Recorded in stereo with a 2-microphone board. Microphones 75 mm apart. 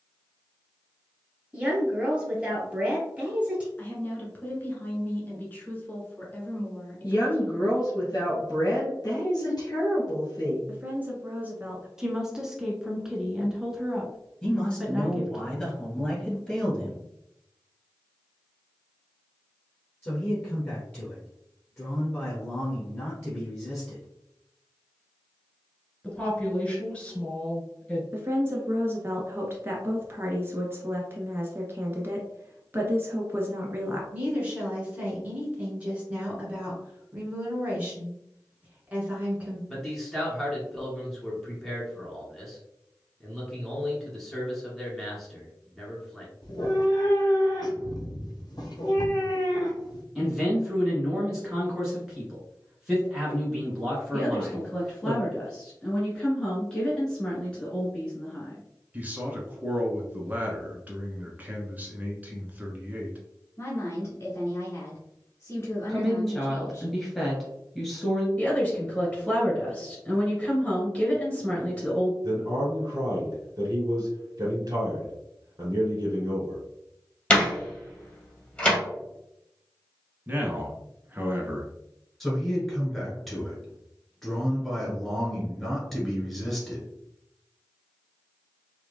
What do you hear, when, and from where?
1.5 s a woman speaking: 15° right (ahead or behind), 2.5 m
3.8 s a woman speaking: 20° left (ahead or behind), 1.5 m
7.0 s a woman speaking: 55° left (ahead or behind), 2.0 m
10.7 s a woman speaking: 20° right (ahead or behind), 1.2 m
12.0 s a woman speaking: 5° right (ahead or behind), 1.1 m
14.4 s a man speaking: 10° left (ahead or behind), 2 m
20.0 s a man speaking: 25° left (ahead or behind), 2 m
26.0 s a woman speaking: 15° left (ahead or behind), 1.6 m
28.1 s a woman speaking: 30° right (ahead or behind), 1.3 m
34.1 s a woman speaking: 20° right (ahead or behind), 1.7 m
39.7 s a man speaking: centre (ahead or behind), 1.6 m
46.4 s a cat meowing: 60° left (ahead or behind), 2 m
50.1 s a man speaking: 5° right (ahead or behind), 1.2 m
54.1 s a woman speaking: 10° left (ahead or behind), 1.4 m
58.9 s a man speaking: 20° right (ahead or behind), 1.1 m
63.6 s a woman speaking: 35° left (ahead or behind), 1.4 m
65.9 s a woman speaking: centre (ahead or behind), 1.8 m
68.4 s a woman speaking: 10° left (ahead or behind), 1.6 m
72.2 s a man speaking: 50° right (ahead or behind), 2 m
77.3 s a door slam: 15° left (ahead or behind), 1.9 m
80.3 s a man speaking: 25° right (ahead or behind), 1.2 m
82.2 s a man speaking: 5° left (ahead or behind), 1.9 m